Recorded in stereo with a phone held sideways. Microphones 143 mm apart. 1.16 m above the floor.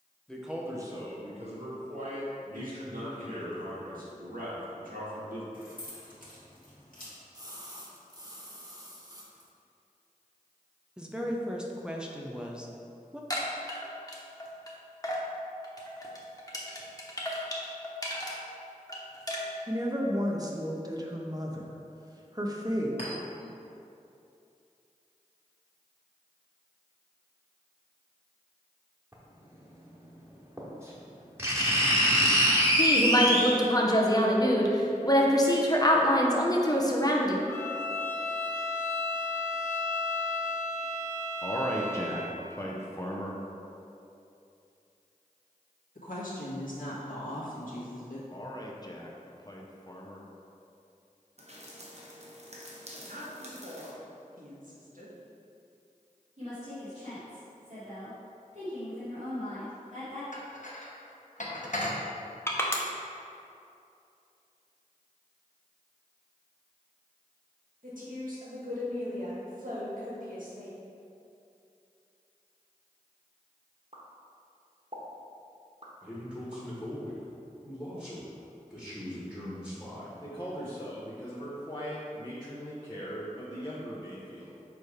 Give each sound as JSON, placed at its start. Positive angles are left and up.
{"t": 0.3, "sound": "a man speaking", "side_deg": 5, "distance_m": 0.9}
{"t": 2.5, "sound": "a man speaking", "side_deg": -80, "distance_m": 1.8}
{"t": 5.5, "sound": "keys jangling", "side_deg": 80, "distance_m": 1.4}
{"t": 7.3, "sound": "a splash", "side_deg": -25, "distance_m": 0.8}
{"t": 11.0, "sound": "a woman speaking", "side_deg": -5, "distance_m": 0.6}
{"t": 13.3, "sound": "a chime", "side_deg": 25, "distance_m": 0.9}
{"t": 19.7, "sound": "a woman speaking", "side_deg": -25, "distance_m": 0.8}
{"t": 23.0, "sound": "a clink", "side_deg": 50, "distance_m": 1.8}
{"t": 29.1, "sound": "writing", "side_deg": -20, "distance_m": 1.2}
{"t": 32.8, "sound": "a woman speaking", "side_deg": 25, "distance_m": 0.8}
{"t": 37.5, "sound": "a violin", "side_deg": 15, "distance_m": 0.5}
{"t": 41.4, "sound": "a man speaking", "side_deg": 20, "distance_m": 0.6}
{"t": 46.0, "sound": "a woman speaking", "side_deg": 75, "distance_m": 1.6}
{"t": 48.3, "sound": "a man speaking", "side_deg": 25, "distance_m": 0.7}
{"t": 51.4, "sound": "dripping", "side_deg": -50, "distance_m": 0.8}
{"t": 52.9, "sound": "a woman speaking", "side_deg": -70, "distance_m": 1.3}
{"t": 56.4, "sound": "a woman speaking", "side_deg": -55, "distance_m": 2.0}
{"t": 60.3, "sound": "dishes clattering", "side_deg": 60, "distance_m": 0.8}
{"t": 62.5, "sound": "crushing", "side_deg": 20, "distance_m": 0.7}
{"t": 67.8, "sound": "a woman speaking", "side_deg": -75, "distance_m": 1.6}
{"t": 73.9, "sound": "a pop", "side_deg": -45, "distance_m": 1.0}
{"t": 76.0, "sound": "a man speaking", "side_deg": 10, "distance_m": 1.6}
{"t": 80.2, "sound": "a man speaking", "side_deg": 30, "distance_m": 0.9}